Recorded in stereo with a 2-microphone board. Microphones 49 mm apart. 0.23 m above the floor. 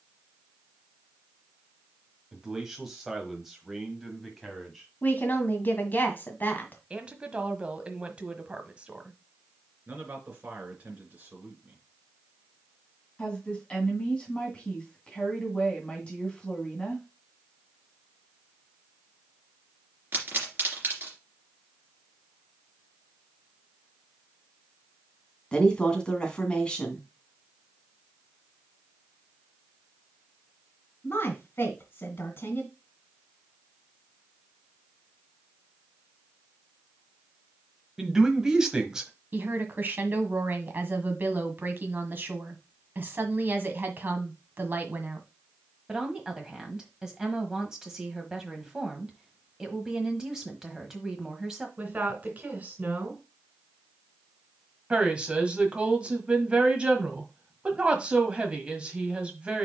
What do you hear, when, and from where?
2.3 s a man speaking: 10° right (ahead or behind), 1.5 m; by 4.9 s centre (ahead or behind), 1.9 m
5.0 s a woman speaking: 40° left (ahead or behind), 1.7 m
6.9 s a woman speaking: 25° right (ahead or behind), 1.1 m
9.9 s a man speaking: 35° right (ahead or behind), 3 m
13.2 s a woman speaking: 20° left (ahead or behind), 2 m
20.1 s a pop: 45° right (ahead or behind), 3 m
25.5 s a woman speaking: 15° left (ahead or behind), 2 m
31.0 s a woman speaking: 50° left (ahead or behind), 2 m
38.0 s a man speaking: 15° right (ahead or behind), 1.2 m
39.3 s a woman speaking: 45° right (ahead or behind), 1.6 m
45.9 s a woman speaking: 15° right (ahead or behind), 1.3 m
51.8 s a woman speaking: 35° right (ahead or behind), 2.5 m
54.9 s a woman speaking: 25° right (ahead or behind), 1.6 m